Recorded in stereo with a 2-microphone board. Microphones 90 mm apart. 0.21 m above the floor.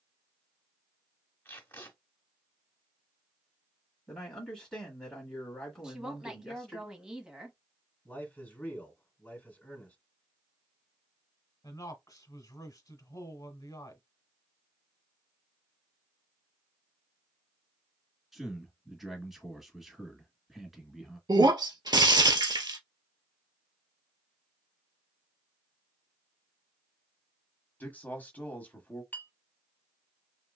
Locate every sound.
1.4 s tape being pulled: 25° left (ahead or behind), 1.4 m
4.1 s a man speaking: 10° left (ahead or behind), 1.4 m
5.8 s a woman speaking: 10° right (ahead or behind), 1.1 m
8.1 s a man speaking: 15° left (ahead or behind), 2.5 m
11.6 s a man speaking: 45° left (ahead or behind), 1.4 m
18.3 s a man speaking: 5° right (ahead or behind), 1.6 m
21.3 s breaking glass: 50° right (ahead or behind), 0.7 m
27.8 s a man speaking: 20° left (ahead or behind), 1.0 m
29.1 s a clink: 20° left (ahead or behind), 0.7 m